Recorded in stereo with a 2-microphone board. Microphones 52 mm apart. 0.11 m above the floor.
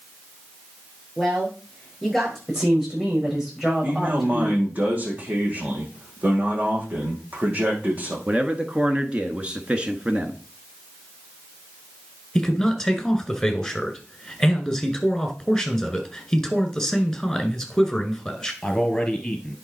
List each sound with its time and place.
1.2 s a woman speaking: 5° left (ahead or behind), 6.5 m
2.5 s a woman speaking: 5° right (ahead or behind), 6 m
3.8 s a man speaking: 30° right (ahead or behind), 4.5 m
8.3 s a man speaking: 25° right (ahead or behind), 1.3 m
12.3 s a man speaking: 10° left (ahead or behind), 1.7 m
18.6 s a man speaking: 10° left (ahead or behind), 1.8 m